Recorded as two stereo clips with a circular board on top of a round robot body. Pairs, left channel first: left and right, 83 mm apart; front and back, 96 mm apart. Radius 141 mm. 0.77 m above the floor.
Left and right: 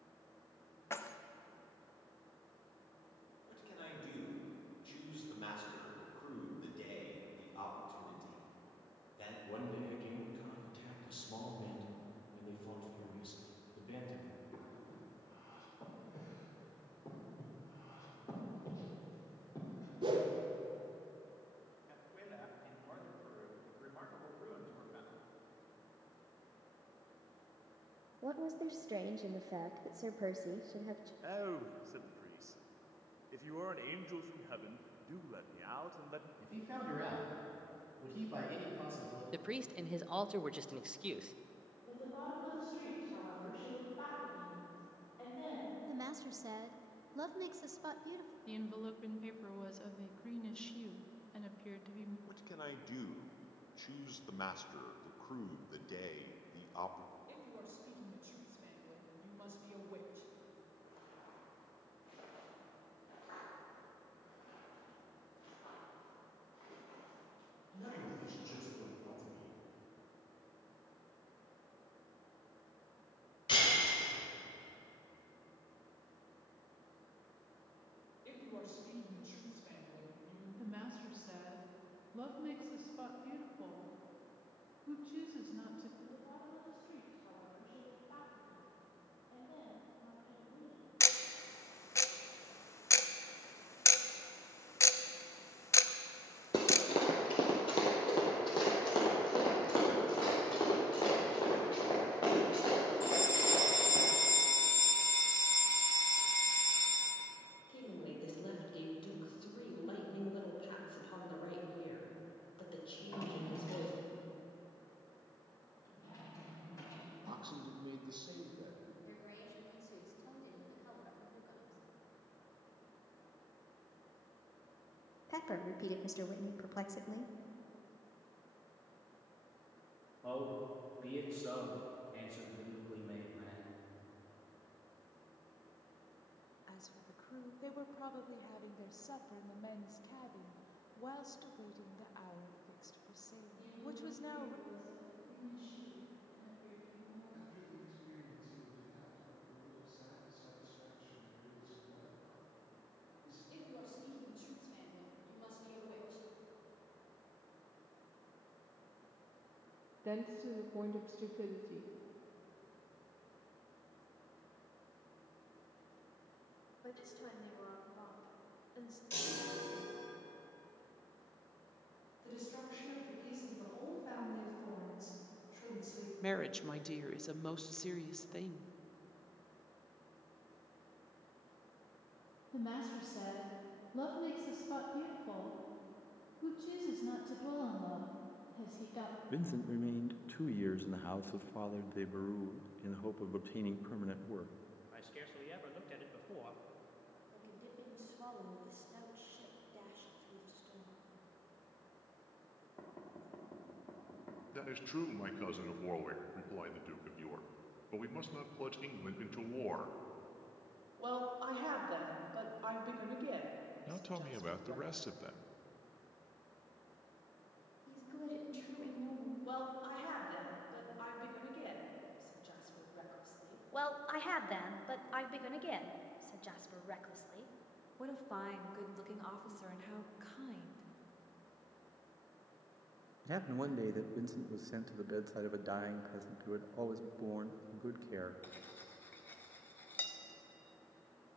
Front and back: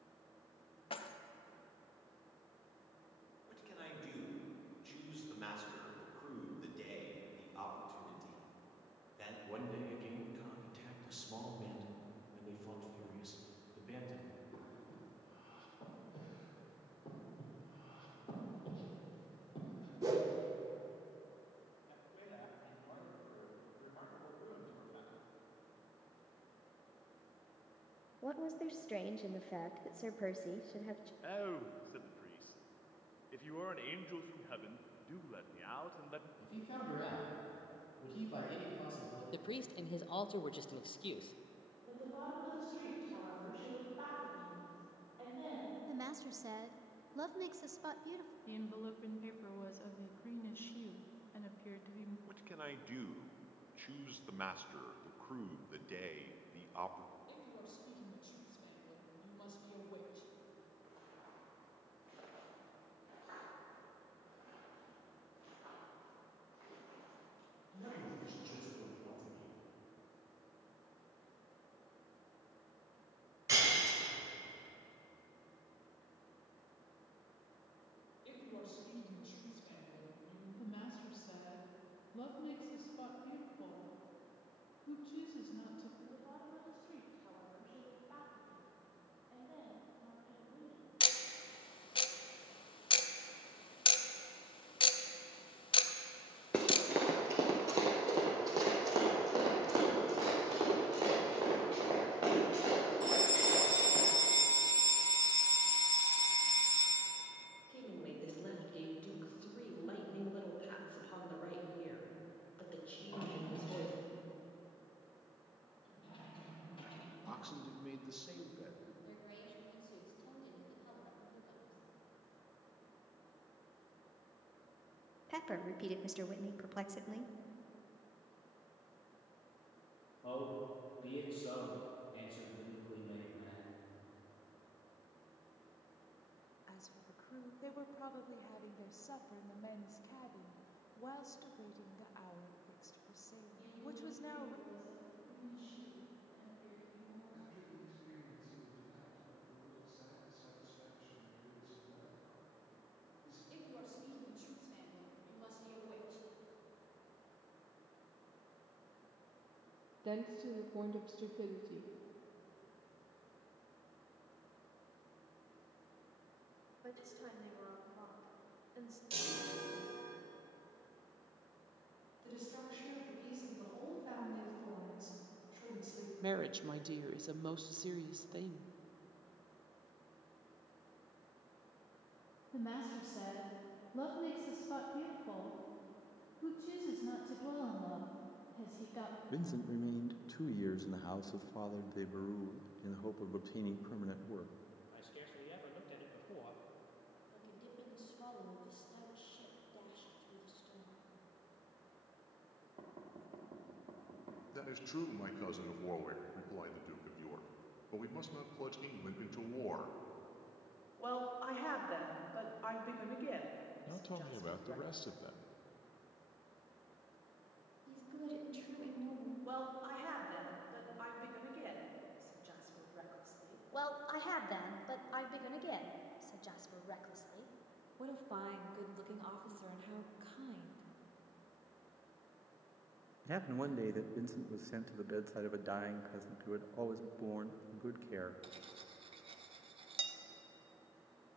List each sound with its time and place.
0.9 s keys jangling: 30° left, 0.6 m
3.5 s a man speaking: 90° left, 3 m
9.4 s a man speaking: 95° left, 2.5 m
14.5 s breathing: 40° left, 3 m
20.0 s a whoosh: 120° right, 1.0 m
21.9 s a man speaking: 15° left, 2.5 m
28.2 s a woman speaking: 80° right, 0.6 m
31.2 s a man speaking: 65° right, 0.7 m
36.4 s a man speaking: 20° right, 2.5 m
39.3 s a man speaking: 15° right, 0.6 m
41.9 s a woman speaking: 125° left, 3 m
45.9 s a woman speaking: 130° right, 0.6 m
48.5 s a woman speaking: 20° left, 0.9 m
52.3 s a man speaking: 110° left, 0.7 m
57.3 s a woman speaking: 30° right, 2 m
60.8 s footsteps: 100° left, 3 m; by 68.7 s 120° left, 8 m
67.7 s a man speaking: 140° left, 5 m
73.5 s breaking glass: 120° left, 1.3 m
78.2 s a woman speaking: 30° left, 3.5 m
80.6 s a woman speaking: 20° right, 1.3 m
86.0 s a woman speaking: 105° left, 1.7 m
91.0 s ticking: 30° left, 0.5 m
96.5 s running footsteps: 75° left, 0.7 m; by 104.0 s 130° left, 7.5 m
103.0 s a fire alarm: 35° left, 3 m
107.7 s a woman speaking: 75° left, 2.5 m
113.0 s a drawer: 35° left, 2.5 m
117.2 s a man speaking: 95° right, 1.7 m
119.0 s a woman speaking: 35° left, 2.5 m
125.3 s a woman speaking: 95° left, 1.0 m
130.2 s a man speaking: 5° left, 2.5 m
136.7 s a woman speaking: 50° left, 0.9 m
143.6 s a woman speaking: 80° left, 3 m
147.3 s a man speaking: 85° left, 2.5 m
153.5 s a woman speaking: 100° left, 4.5 m
160.0 s a woman speaking: 150° right, 0.7 m
166.8 s a woman speaking: 125° left, 1.7 m
169.1 s a chime: 150° left, 2.5 m
172.2 s a woman speaking: 140° left, 4 m
176.2 s a woman speaking: 170° left, 0.6 m
182.5 s a woman speaking: 65° left, 1.2 m
189.3 s a man speaking: 30° left, 0.6 m
194.9 s a man speaking: 10° left, 0.9 m
197.3 s a woman speaking: 30° right, 1.9 m
202.8 s knocking: 155° left, 1.2 m
204.5 s a man speaking: 25° left, 1.0 m
211.0 s a woman speaking: 65° right, 1.7 m
213.9 s a man speaking: 5° left, 0.5 m
217.9 s a woman speaking: 150° left, 2.5 m
219.4 s a woman speaking: 115° left, 2 m
223.7 s a woman speaking: 20° left, 1.0 m
228.0 s a woman speaking: straight behind, 1.1 m
233.2 s a man speaking: 125° right, 0.6 m
238.4 s cutlery clinking: 155° left, 0.7 m